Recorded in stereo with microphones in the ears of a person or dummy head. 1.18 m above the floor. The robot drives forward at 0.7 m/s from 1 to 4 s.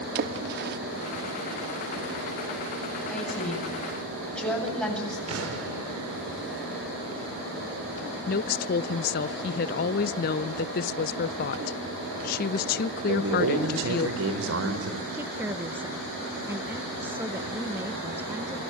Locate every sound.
0.1 s a splash: 60° right (ahead or behind), 1.1 m
3.1 s a woman speaking: centre (ahead or behind), 9.5 m
5.3 s an explosion: 80° right, 3.5 m
8.3 s a woman speaking: 45° left (ahead or behind), 0.5 m
13.1 s a man speaking: 65° right (ahead or behind), 3.5 m
15.1 s a woman speaking: 20° right (ahead or behind), 1.0 m